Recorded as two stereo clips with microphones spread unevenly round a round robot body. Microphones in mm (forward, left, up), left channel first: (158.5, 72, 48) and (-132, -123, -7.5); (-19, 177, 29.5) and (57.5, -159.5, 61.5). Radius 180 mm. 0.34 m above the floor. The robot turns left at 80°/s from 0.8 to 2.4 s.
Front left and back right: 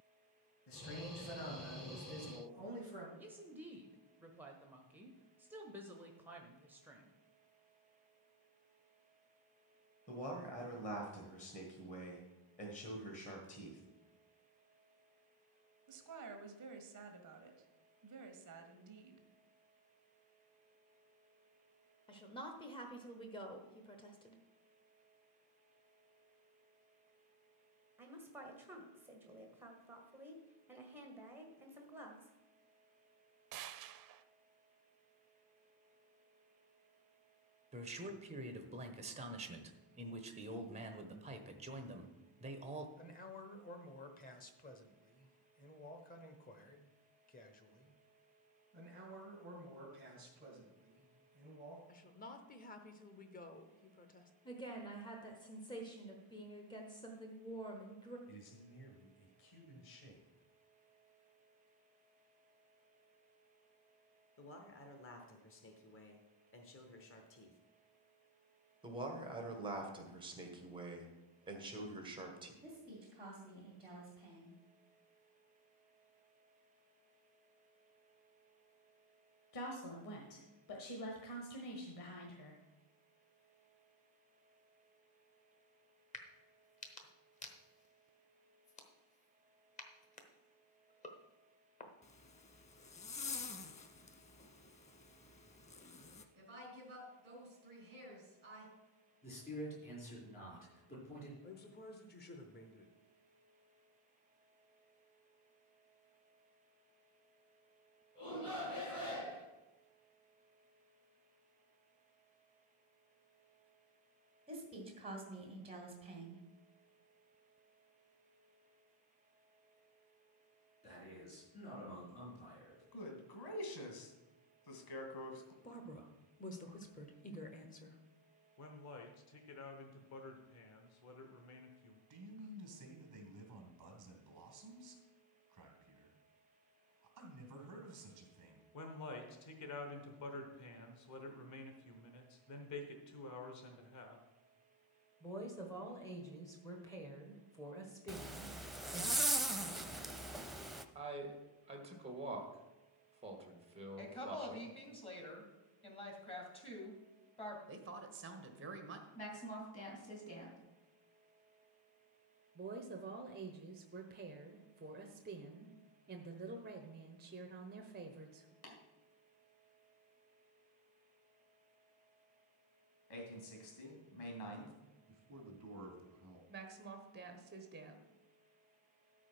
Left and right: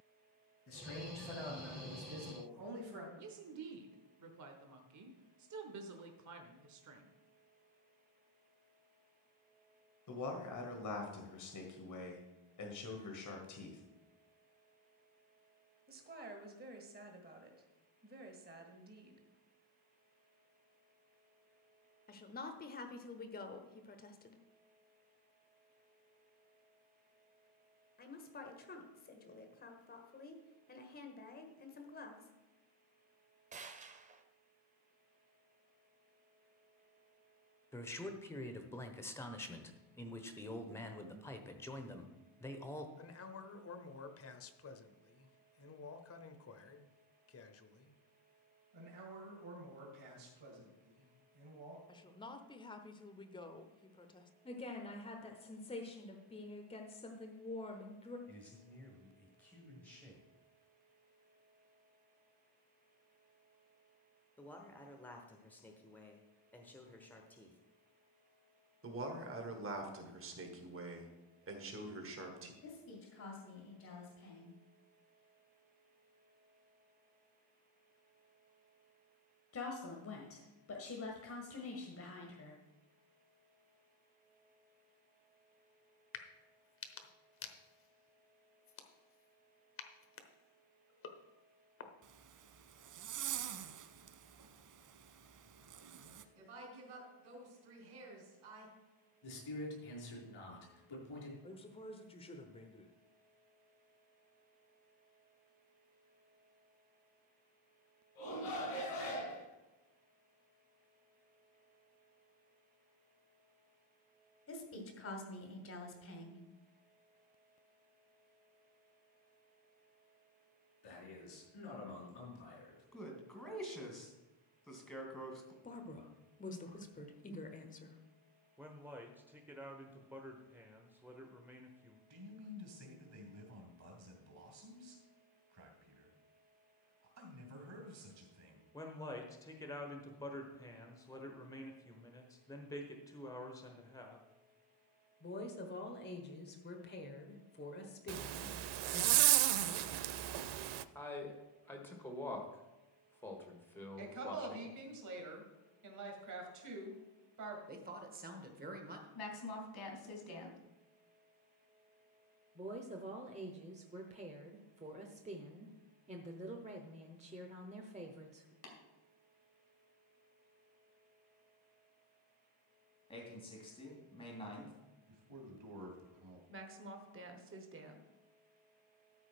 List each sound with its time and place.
0.7 s a man speaking: 55° left, 3 m; by 3.1 s 70° right, 3 m
3.2 s a woman speaking: 75° right, 1.0 m
10.1 s a man speaking: 105° left, 1.6 m
15.9 s a woman speaking: 140° right, 1.5 m
22.1 s a woman speaking: 115° left, 0.9 m
28.0 s a woman speaking: 145° left, 1.6 m
33.5 s a gunshot: 150° right, 0.6 m
37.7 s a man speaking: 170° left, 1.0 m
43.0 s a man speaking: 100° left, 1.1 m
48.7 s a man speaking: 90° right, 2.5 m
51.9 s a woman speaking: 80° left, 0.8 m
54.5 s a woman speaking: 115° left, 1.0 m
58.3 s a man speaking: 20° left, 1.7 m
64.4 s a man speaking: 35° left, 1.2 m
68.8 s a man speaking: 100° right, 1.7 m
72.6 s a woman speaking: 135° left, 2.5 m
79.5 s a woman speaking: 65° left, 1.4 m
86.1 s a crack: 105° left, 1.0 m
92.0 s a zipper: 35° right, 0.7 m
96.3 s a woman speaking: 90° right, 4 m
99.2 s a man speaking: 100° left, 5 m
101.4 s a man speaking: 75° left, 0.9 m
108.2 s a shout: 115° left, 4.5 m
114.5 s a woman speaking: 145° left, 2 m
120.8 s a man speaking: 100° left, 4.5 m
122.9 s a man speaking: 15° left, 2.5 m
125.6 s a woman speaking: 95° left, 1.2 m
128.6 s a man speaking: 10° left, 1.0 m
132.1 s a man speaking: 120° right, 3 m
138.7 s a man speaking: 35° left, 1.1 m
145.2 s a woman speaking: 120° left, 1.5 m
148.1 s a zipper: 60° right, 0.5 m
150.9 s a man speaking: 175° left, 1.7 m
154.0 s a woman speaking: 45° right, 2.5 m
157.7 s a woman speaking: 135° right, 1.4 m
159.2 s a woman speaking: 105° left, 3 m
162.6 s a woman speaking: 140° right, 0.9 m
168.6 s tapping: 80° left, 2.5 m
173.1 s a man speaking: 30° left, 3 m
175.1 s a man speaking: 105° right, 2.5 m
176.5 s a woman speaking: 120° right, 1.2 m